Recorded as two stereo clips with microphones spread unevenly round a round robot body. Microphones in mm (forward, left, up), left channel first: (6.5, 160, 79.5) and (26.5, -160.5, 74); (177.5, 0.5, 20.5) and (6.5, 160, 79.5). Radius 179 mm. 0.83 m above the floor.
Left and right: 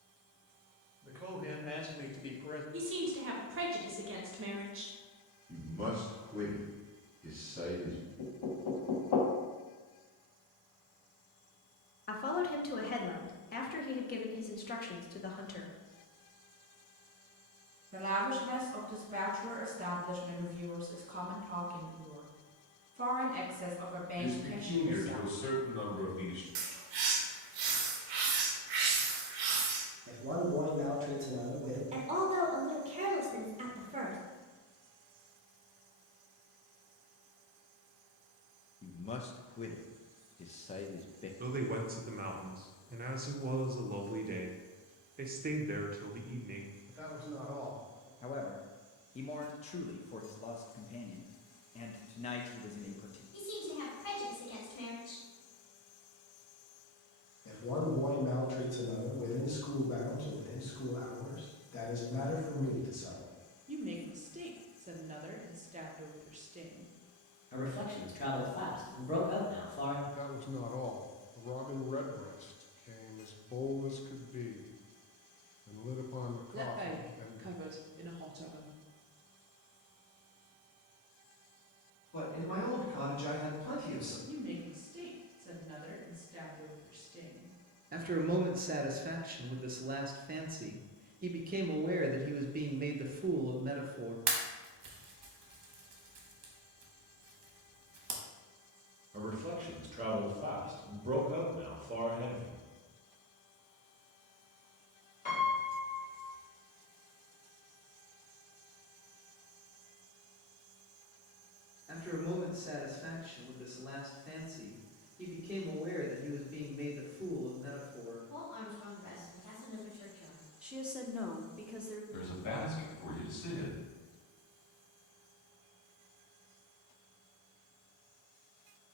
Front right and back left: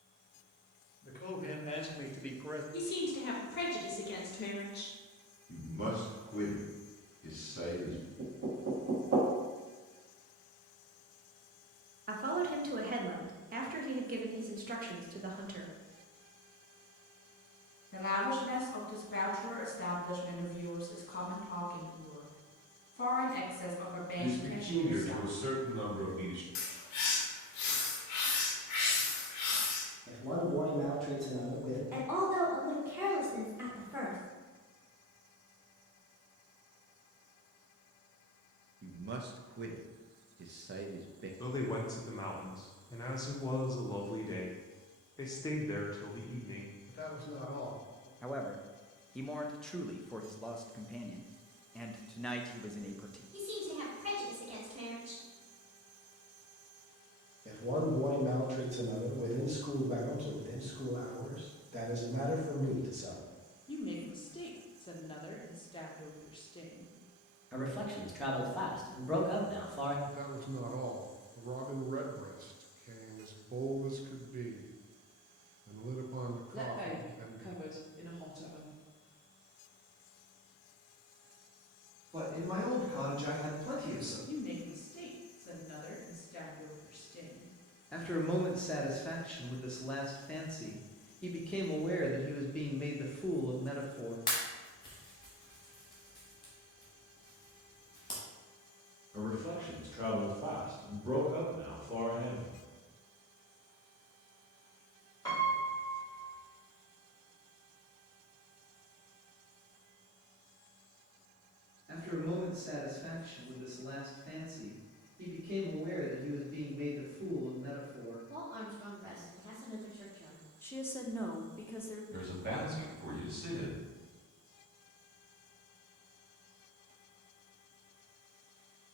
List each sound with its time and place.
1.0 s a man speaking: 5° right, 1.2 m; by 2.6 s 50° left, 0.7 m
2.7 s a woman speaking: 45° right, 0.7 m
5.5 s a man speaking: 5° right, 1.8 m
8.2 s knocking: 95° left, 0.9 m
12.1 s a woman speaking: 100° left, 0.7 m
17.9 s a woman speaking: 30° right, 1.2 m
24.2 s a man speaking: 135° left, 1.9 m
26.6 s a bird: 60° right, 0.5 m
30.1 s a man speaking: 115° right, 1.2 m
31.9 s a woman speaking: 120° right, 0.9 m
38.8 s a man speaking: 140° left, 0.5 m
41.4 s a man speaking: 55° right, 0.6 m
46.9 s a man speaking: straight ahead, 1.3 m
48.2 s a man speaking: 30° left, 0.6 m
53.3 s a woman speaking: 70° left, 1.8 m
57.5 s a man speaking: 70° left, 1.4 m
63.7 s a woman speaking: 35° right, 0.7 m
67.5 s a man speaking: 35° left, 1.5 m
70.1 s a man speaking: 115° left, 0.6 m
76.5 s a woman speaking: 110° right, 0.6 m
82.1 s a man speaking: 60° left, 1.6 m
84.3 s a woman speaking: 10° right, 1.7 m
87.9 s a man speaking: 85° right, 0.6 m
94.3 s a pop: 100° right, 0.8 m
99.1 s a man speaking: 135° right, 0.9 m
105.2 s a piano: 30° left, 1.7 m
111.9 s a man speaking: 175° right, 1.1 m
118.3 s a woman speaking: 60° left, 1.6 m
120.6 s a woman speaking: 5° right, 0.7 m
122.1 s a man speaking: 85° left, 1.8 m